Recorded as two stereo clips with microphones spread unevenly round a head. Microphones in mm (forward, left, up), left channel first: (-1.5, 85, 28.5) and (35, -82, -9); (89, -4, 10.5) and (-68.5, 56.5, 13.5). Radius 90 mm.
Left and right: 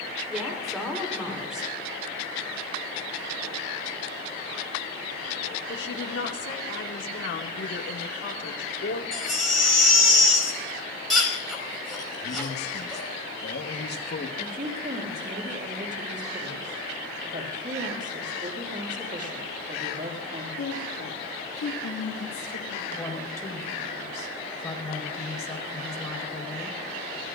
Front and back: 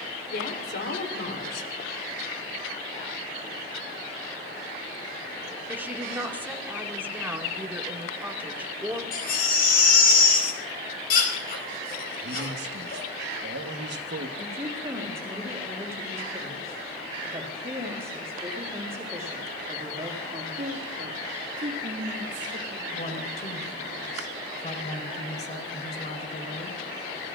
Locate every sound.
0.3 s a woman speaking: 5° left, 4 m
5.7 s a woman speaking: 80° left, 2 m
9.1 s a baby crying: 15° left, 4 m
12.2 s a man speaking: 140° left, 1.3 m
14.4 s a woman speaking: 125° right, 6 m
20.6 s a woman speaking: 115° left, 2.5 m
22.9 s a woman speaking: 25° left, 4.5 m